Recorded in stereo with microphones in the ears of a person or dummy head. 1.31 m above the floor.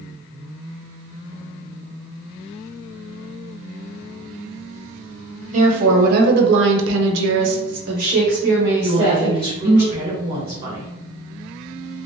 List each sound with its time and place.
5.5 s a woman speaking: 40° right (ahead or behind), 1.0 m; by 9.8 s 20° right (ahead or behind), 1.5 m
8.8 s a woman speaking: 25° right (ahead or behind), 1.6 m